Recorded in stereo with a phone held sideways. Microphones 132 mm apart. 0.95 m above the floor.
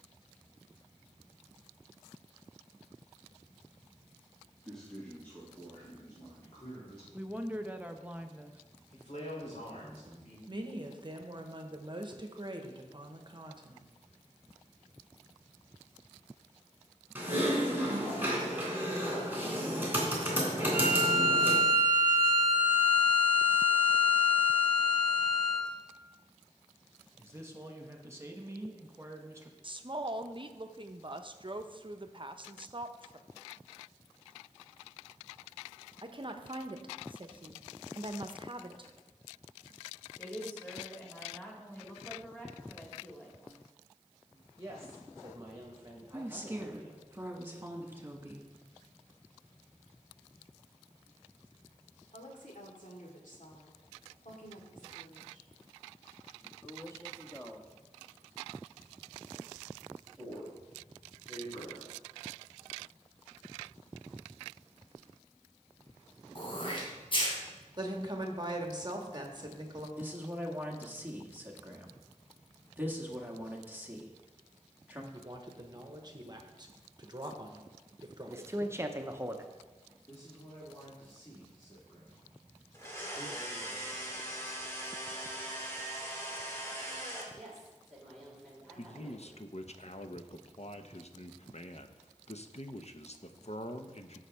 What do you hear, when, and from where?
4.7 s a man speaking: centre (ahead or behind), 1.6 m; by 7.0 s 40° left (ahead or behind), 3.5 m
7.1 s a woman speaking: 10° right (ahead or behind), 0.7 m
8.9 s a man speaking: 65° left (ahead or behind), 3.5 m
10.5 s a woman speaking: 35° right (ahead or behind), 1.0 m
17.1 s typing on a keyboard: 15° right (ahead or behind), 3.5 m
20.7 s a violin: 70° left (ahead or behind), 2 m
27.2 s a man speaking: 20° right (ahead or behind), 1.3 m
29.6 s a woman speaking: 40° right (ahead or behind), 0.6 m
36.0 s a woman speaking: 40° right (ahead or behind), 0.7 m
40.2 s a woman speaking: 15° left (ahead or behind), 2.5 m
44.6 s a woman speaking: 20° right (ahead or behind), 1.1 m
46.1 s a woman speaking: 15° right (ahead or behind), 1.5 m
52.1 s a woman speaking: 75° left (ahead or behind), 2 m
56.4 s a man speaking: 20° left (ahead or behind), 1.3 m
60.2 s a man speaking: 15° left (ahead or behind), 4.5 m
66.3 s throat clearing: 40° left (ahead or behind), 3 m
67.8 s a woman speaking: 30° right (ahead or behind), 1.3 m
70.0 s a man speaking: 15° right (ahead or behind), 1.3 m
75.1 s a man speaking: 35° right (ahead or behind), 1.0 m
78.3 s a man speaking: 20° right (ahead or behind), 0.7 m
80.1 s a man speaking: 35° left (ahead or behind), 2 m
82.7 s a blender: 20° left (ahead or behind), 1.9 m
87.3 s a woman speaking: centre (ahead or behind), 3 m
88.8 s a man speaking: 55° left (ahead or behind), 0.6 m